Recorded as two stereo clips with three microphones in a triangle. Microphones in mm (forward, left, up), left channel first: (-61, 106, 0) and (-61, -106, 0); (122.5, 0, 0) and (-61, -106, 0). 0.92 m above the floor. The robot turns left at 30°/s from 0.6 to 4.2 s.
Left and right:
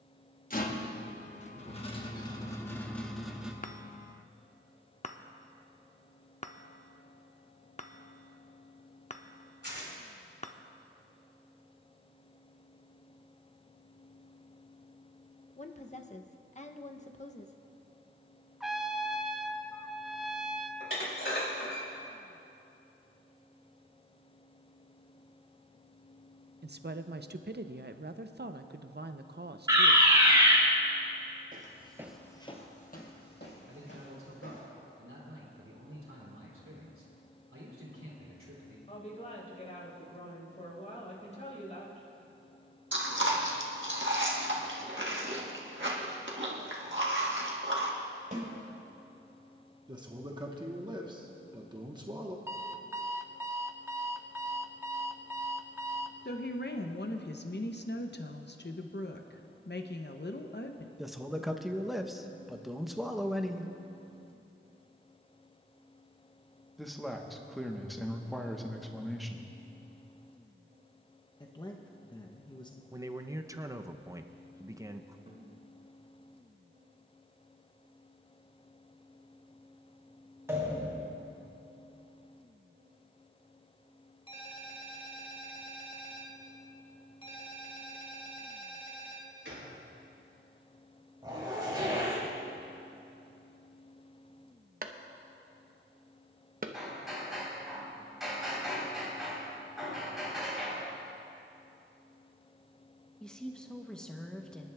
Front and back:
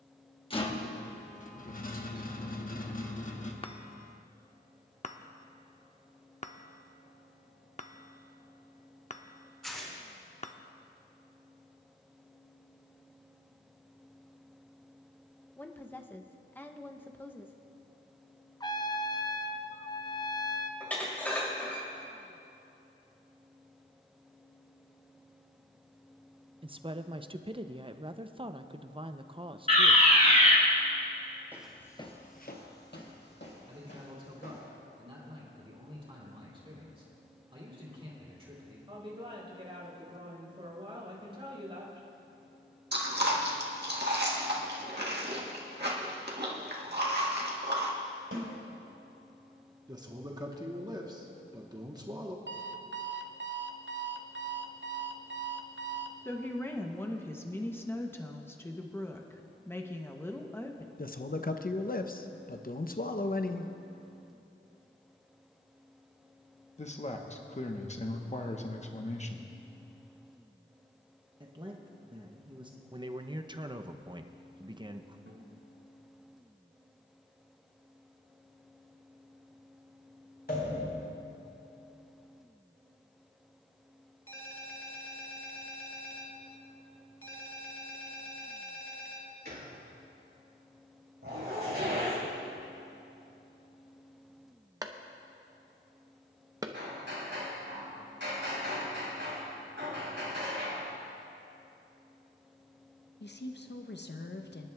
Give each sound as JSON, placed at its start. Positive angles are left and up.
{"t": 0.5, "sound": "a rattle", "azimuth_deg": 80, "distance_m": 1.0}
{"t": 3.6, "sound": "a chime", "azimuth_deg": 75, "distance_m": 0.5}
{"t": 9.6, "sound": "tearing paper", "azimuth_deg": -55, "distance_m": 3.0}
{"t": 15.6, "sound": "a woman speaking", "azimuth_deg": 105, "distance_m": 0.6}
{"t": 18.6, "sound": "a trumpet", "azimuth_deg": -5, "distance_m": 0.6}
{"t": 20.8, "sound": "dishes clattering", "azimuth_deg": 110, "distance_m": 2.5}
{"t": 26.6, "sound": "a woman speaking", "azimuth_deg": -90, "distance_m": 0.5}
{"t": 29.7, "sound": "a fire alarm", "azimuth_deg": -20, "distance_m": 2.5}
{"t": 31.5, "sound": "footsteps", "azimuth_deg": -70, "distance_m": 1.3}
{"t": 33.7, "sound": "a man speaking", "azimuth_deg": -85, "distance_m": 2.5}
{"t": 38.9, "sound": "a woman speaking", "azimuth_deg": 145, "distance_m": 4.5}
{"t": 42.9, "sound": "chewing", "azimuth_deg": -115, "distance_m": 1.5}
{"t": 48.3, "sound": "a snare drum", "azimuth_deg": -140, "distance_m": 4.5}
{"t": 49.9, "sound": "a man speaking", "azimuth_deg": -115, "distance_m": 0.9}
{"t": 52.5, "sound": "an alarm clock", "azimuth_deg": -170, "distance_m": 0.7}
{"t": 56.2, "sound": "a woman speaking", "azimuth_deg": 105, "distance_m": 0.6}
{"t": 61.0, "sound": "a man speaking", "azimuth_deg": 0, "distance_m": 0.6}
{"t": 66.8, "sound": "a man speaking", "azimuth_deg": 0, "distance_m": 0.9}
{"t": 71.4, "sound": "a man speaking", "azimuth_deg": 155, "distance_m": 0.7}
{"t": 72.9, "sound": "a man speaking", "azimuth_deg": -140, "distance_m": 0.5}
{"t": 75.3, "sound": "a guitar", "azimuth_deg": -150, "distance_m": 2.5}
{"t": 80.5, "sound": "a pop", "azimuth_deg": -15, "distance_m": 3.0}
{"t": 84.3, "sound": "a ringtone", "azimuth_deg": 25, "distance_m": 1.6}
{"t": 89.5, "sound": "a gunshot", "azimuth_deg": -110, "distance_m": 2.5}
{"t": 91.2, "sound": "a zipper", "azimuth_deg": -160, "distance_m": 3.0}
{"t": 94.8, "sound": "a clap", "azimuth_deg": -85, "distance_m": 0.8}
{"t": 96.7, "sound": "hammering", "azimuth_deg": 180, "distance_m": 4.0}
{"t": 103.2, "sound": "a woman speaking", "azimuth_deg": 5, "distance_m": 0.7}